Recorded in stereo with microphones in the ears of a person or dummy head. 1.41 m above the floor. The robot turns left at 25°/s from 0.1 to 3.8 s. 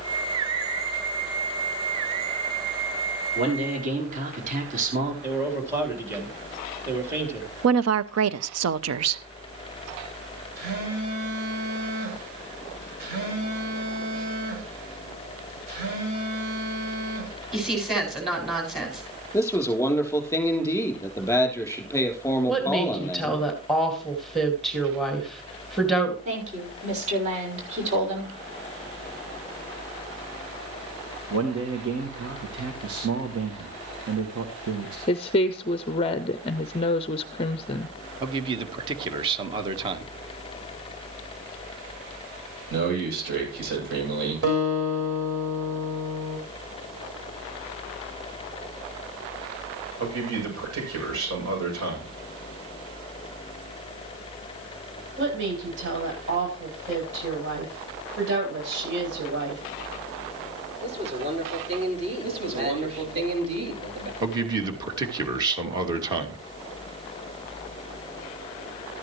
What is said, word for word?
One day, a gamecock attacked a small... They were overclouded again. They were fainting. One of our greatest soldiers. You see sense and not nonsense. This was a wonderful thing indeed, that the Badger should pay a formal what call on What made you them. tell that awful fib to your wife? For doubt... Thank you, Mister Land, he told him. One day, a gamecock attacked a small bantam, and they fought furious. His face was red, and his nose was crimson. I'll give you the particulars some other time. No use, Drake, he said dreamily. I'll give you the particulars some other time. What made you tell that awful fib to your wife? For doubtless she is your wife. This was a wonderful thing indeed. This was a wonderful thing indeed. I'll give you the particulars some other time.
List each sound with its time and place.
3.4 s a man speaking: 35° right (ahead or behind), 4.5 m; by 5.1 s 45° right (ahead or behind), 4.5 m
5.2 s a man speaking: 15° right (ahead or behind), 4 m
7.6 s a woman speaking: 80° right, 0.7 m
10.6 s a phone buzzing: 65° right (ahead or behind), 7.5 m
17.5 s a woman speaking: 5° right (ahead or behind), 6 m
19.3 s a man speaking: 15° left (ahead or behind), 3.5 m
22.5 s a woman speaking: centre (ahead or behind), 2.5 m
26.2 s a woman speaking: 40° right (ahead or behind), 6 m
31.3 s a man speaking: 75° right (ahead or behind), 1.7 m
35.1 s a woman speaking: 30° left (ahead or behind), 0.5 m
38.2 s a man speaking: 30° right (ahead or behind), 1.4 m
42.7 s a man speaking: 60° right (ahead or behind), 8.5 m
44.4 s a guitar: 85° right, 7 m
50.0 s a man speaking: 85° right, 7.5 m
55.2 s a woman speaking: 65° right (ahead or behind), 9.5 m
60.8 s a man speaking: 40° right (ahead or behind), 5.5 m
62.2 s a man speaking: 35° right (ahead or behind), 9.5 m
64.2 s a man speaking: 25° right (ahead or behind), 2.5 m